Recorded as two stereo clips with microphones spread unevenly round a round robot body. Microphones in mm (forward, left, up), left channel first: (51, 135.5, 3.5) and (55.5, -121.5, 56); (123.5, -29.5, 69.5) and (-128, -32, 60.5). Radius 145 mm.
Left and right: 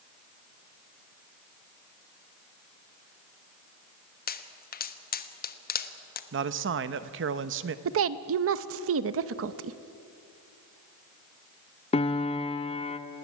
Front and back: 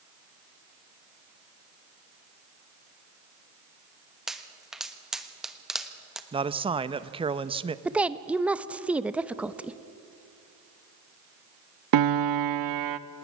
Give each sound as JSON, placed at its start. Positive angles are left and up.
{"t": 4.3, "sound": "a pop", "azimuth_deg": 95, "distance_m": 1.2}
{"t": 6.3, "sound": "a man speaking", "azimuth_deg": -125, "distance_m": 0.8}
{"t": 7.8, "sound": "a woman speaking", "azimuth_deg": -100, "distance_m": 0.7}
{"t": 11.9, "sound": "a piano", "azimuth_deg": 165, "distance_m": 0.5}